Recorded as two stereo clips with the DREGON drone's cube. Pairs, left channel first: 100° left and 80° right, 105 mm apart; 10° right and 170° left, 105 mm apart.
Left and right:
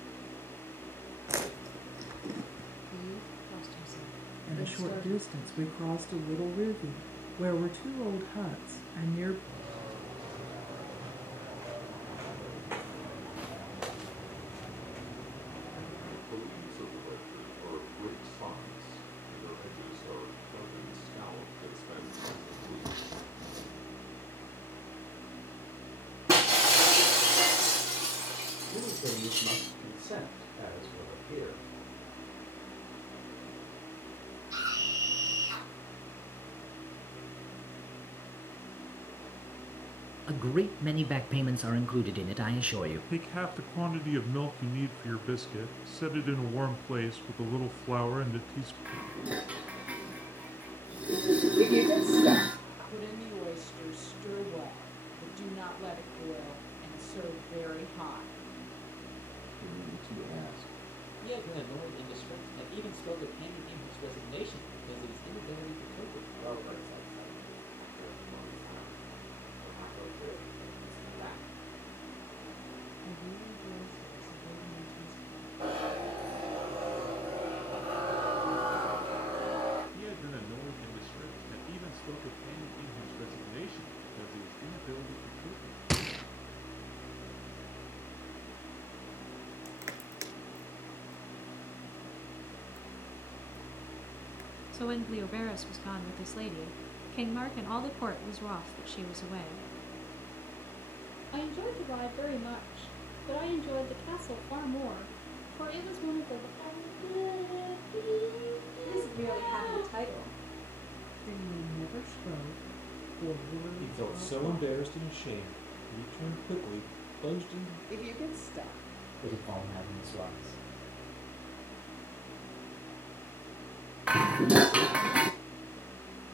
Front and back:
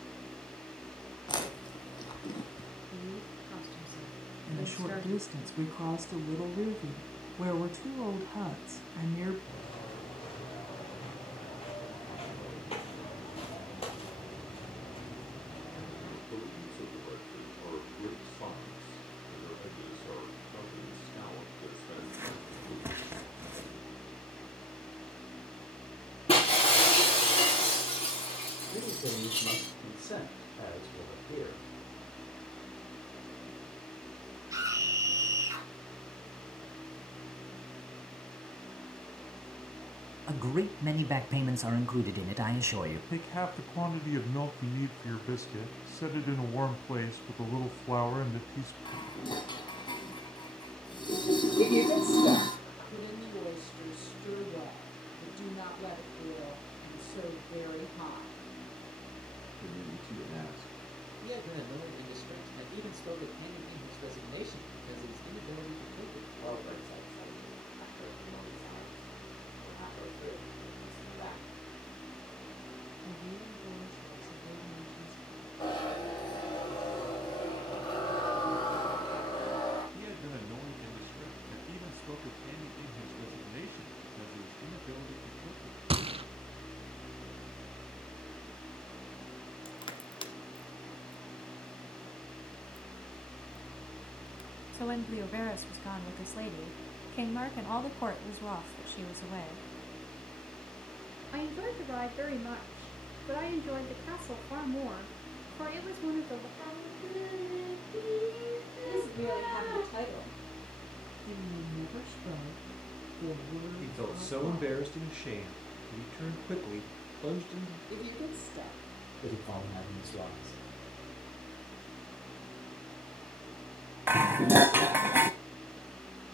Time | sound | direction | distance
1.3 | chewing | 25° right | 2 m
2.9 | a woman speaking | 95° left | 2.5 m
4.5 | a woman speaking | 140° right | 1.9 m
9.5 | footsteps | 40° right | 5 m
16.3 | a man speaking | 45° right | 6 m
22.0 | scissors | 125° right | 2.5 m
26.3 | breaking glass | 20° right | 9 m
28.7 | a man speaking | 55° right | 7 m
34.5 | a scream | 140° right | 2.5 m
40.3 | a man speaking | 150° right | 1.2 m
43.1 | a man speaking | straight ahead | 1.1 m
48.9 | dishes clattering | 5° right | 1.4 m
51.6 | a woman speaking | 25° right | 8.5 m
52.9 | a woman speaking | 5° left | 3.5 m
59.6 | a man speaking | 100° right | 3 m
61.2 | a man speaking | 125° left | 3.5 m
66.4 | a man speaking | 35° right | 8 m
73.0 | a woman speaking | 100° left | 5 m
75.6 | a zipper | 50° right | 7.5 m
79.9 | a man speaking | 140° right | 1.4 m
85.9 | a gunshot | 170° right | 0.5 m
89.7 | crushing | 25° right | 1.4 m
94.7 | a woman speaking | 30° left | 1.1 m
101.3 | a woman speaking | 100° left | 3 m
106.6 | singing | 80° left | 3.5 m
108.8 | a woman speaking | 15° right | 7.5 m
111.2 | a woman speaking | 155° left | 2 m
113.8 | a man speaking | 90° left | 3.5 m
117.9 | a woman speaking | 165° right | 3.5 m
119.2 | a man speaking | 15° right | 5.5 m
124.1 | dishes clattering | 145° right | 0.9 m